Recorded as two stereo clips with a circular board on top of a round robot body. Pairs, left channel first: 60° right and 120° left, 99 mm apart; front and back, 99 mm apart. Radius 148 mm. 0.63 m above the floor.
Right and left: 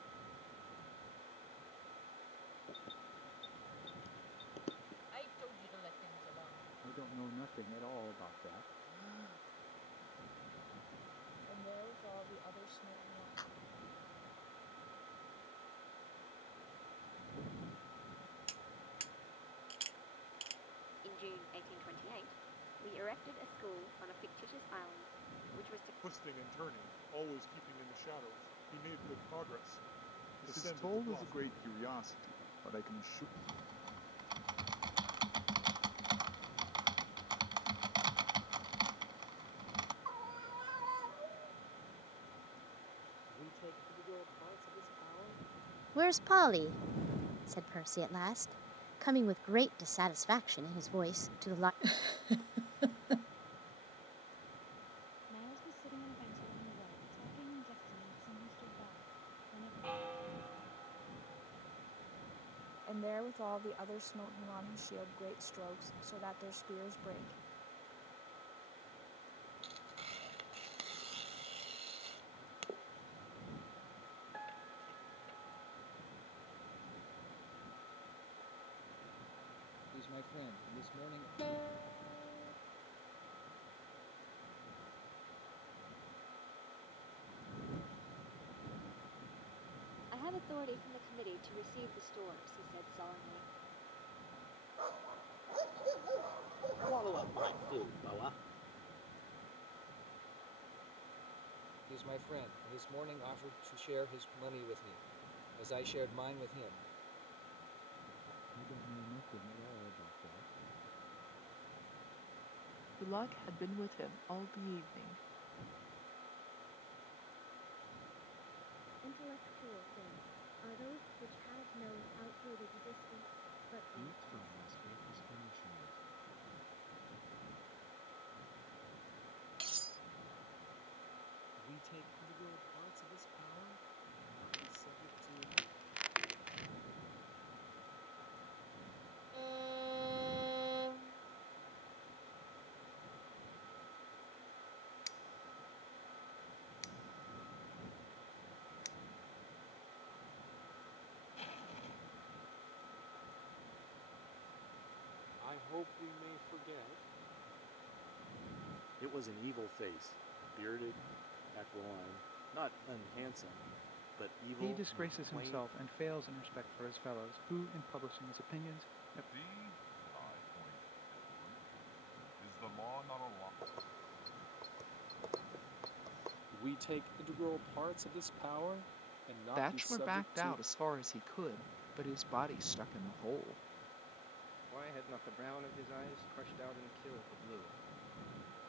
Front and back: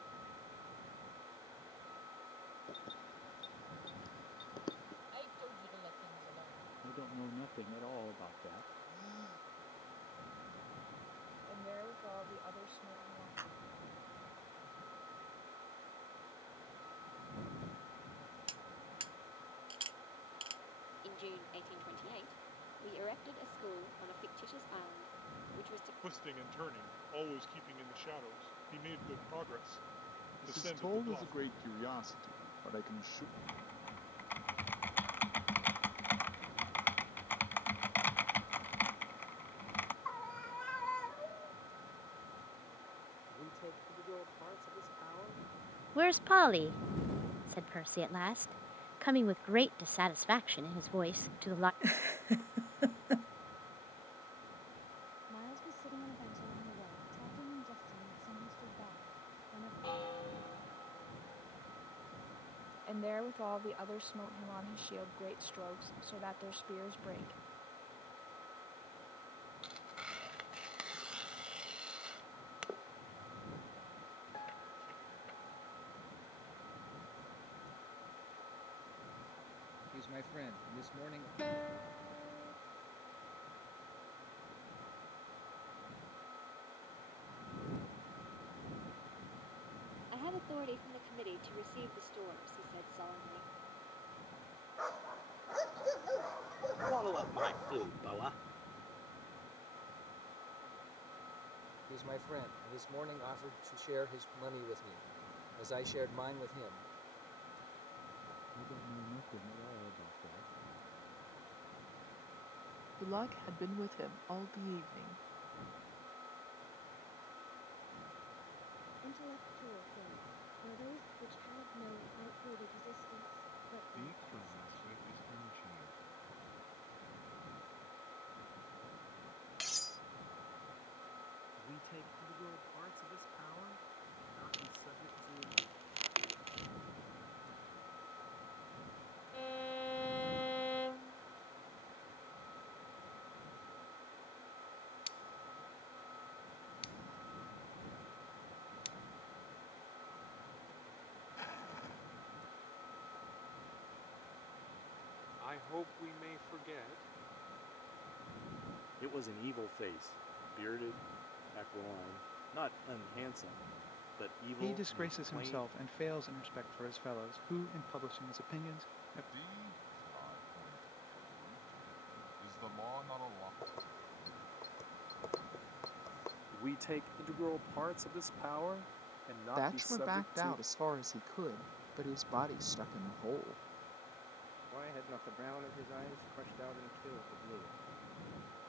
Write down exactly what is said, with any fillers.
I told you to let things alone. I don't know nothing at all about that. And therewithal the other smote him on the cheek. In June eighteen twenty-eight, he erected a school on a fictitious island, which was to... Twisting and turning, always keeping in the shadows, he made good progress. This is told as a great curiosity, but I can assure... We take individual parts of this power? Where's Polly? Said Percy at last, coming with great dissatisfaction in his voice to the light. Miles was sitting on a bench along the road, talking and jesting with some who stood by, one of them. And therewithal the other smote him on his shield great strokes, so that their spears brake. He's my friend, and this morning... I have authority from the committee to receive the stores, he said sullenly. Swallow up my food, Boa. He's my friend, and this morning offered to share his money with me, as I shared mine with him. I don't know nothing at all about that. The luck had been with him all the evening. Intellectual things are those which have no outward existence, but are the procrastinate is punishing you. We take individual parts of this power and not be subject to... I hope we may forget. It was an evil face, bearded, aquiline, not unhandsome, but evil. He disgraces himself and fails in respect for his fellows, who, in publishing his opinions... Have... See, said I, pointing to the gallery, is the law not a law? We take integral parts of this power and not Bachelor be backed to... out as far as he could, but his body stuck in the hole. Why had not the brown of his eyes crushed out and killed the blue?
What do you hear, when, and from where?
2.7 s keys jangling: 40° right; by 5.0 s 50° right
5.1 s a woman speaking: 145° right
6.8 s a man speaking: 20° right
8.9 s a gasp: 45° left
11.5 s a woman speaking: 105° right
13.4 s a clap: 115° right
18.5 s cutlery clinking: 145° left
21.0 s a woman speaking: 15° left
26.0 s a man speaking: 105° right
30.4 s a man speaking: 20° right
33.4 s typing on a keyboard: 70° left
40.0 s a scream: 80° left
43.3 s a man speaking: 60° right
46.0 s a woman speaking: 120° left
51.8 s a giggle: 125° left
55.3 s a woman speaking: 60° right
59.8 s a bell: 45° left
62.9 s a woman speaking: 115° left
69.6 s tearing paper: 100° left
74.3 s a piano: 40° left
79.9 s a man speaking: 95° right
81.4 s a guitar: 75° right
90.1 s a woman speaking: 160° left
94.8 s a dog barking: 90° left
96.9 s a man speaking: 95° right
101.9 s a man speaking: 130° left
108.5 s a man speaking: 35° right
113.0 s a woman speaking: 125° right
119.0 s a woman speaking: 10° left
124.0 s a man speaking: 75° left
129.6 s cutlery clinking: 90° left
131.6 s a man speaking: 75° right
134.5 s a crack: 165° right
139.3 s a violin: 70° left
145.1 s scissors: 10° right
151.4 s a zipper: 65° right
155.4 s a man speaking: 90° left
159.0 s a man speaking: 60° left
164.6 s a man speaking: 65° left
169.3 s a man speaking: 130° right
173.6 s keys jangling: 60° left
176.5 s a man speaking: 115° left
179.6 s a woman speaking: 165° right
184.7 s a man speaking: 175° right